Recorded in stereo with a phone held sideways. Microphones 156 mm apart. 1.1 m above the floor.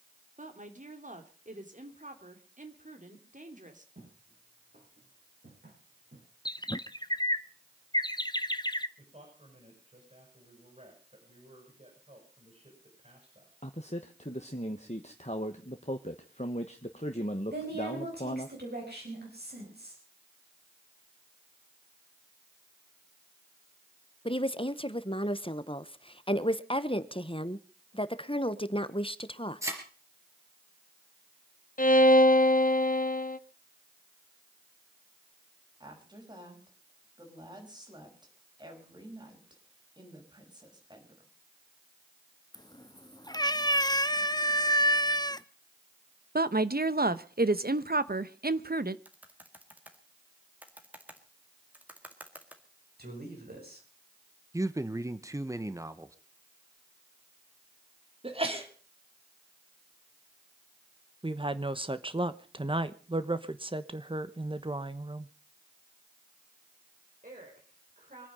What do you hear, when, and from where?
0.4 s a woman speaking: 50° right (ahead or behind), 3 m
4.0 s footsteps: 65° right (ahead or behind), 9 m; by 6.3 s 70° right (ahead or behind), 7 m
6.5 s a bird: 25° left (ahead or behind), 0.6 m
9.0 s a man speaking: 45° right (ahead or behind), 7.5 m
13.6 s a man speaking: 45° left (ahead or behind), 1.1 m
17.5 s a woman speaking: 85° right, 5 m
24.2 s a woman speaking: 35° left (ahead or behind), 0.9 m
29.6 s a thud: 20° right (ahead or behind), 4 m
31.8 s a violin: 60° left (ahead or behind), 0.8 m
35.8 s a woman speaking: 25° right (ahead or behind), 5.5 m
42.5 s a cat meowing: 25° left (ahead or behind), 0.5 m
46.4 s a woman speaking: 70° right (ahead or behind), 0.9 m
49.0 s typing on a keyboard: 10° right (ahead or behind), 2 m
53.0 s a man speaking: 75° right (ahead or behind), 7 m
54.5 s a man speaking: 20° right (ahead or behind), 1.0 m
58.2 s a sneeze: 35° right (ahead or behind), 3 m
61.2 s a woman speaking: 35° right (ahead or behind), 1.1 m
67.2 s a woman speaking: 55° right (ahead or behind), 5 m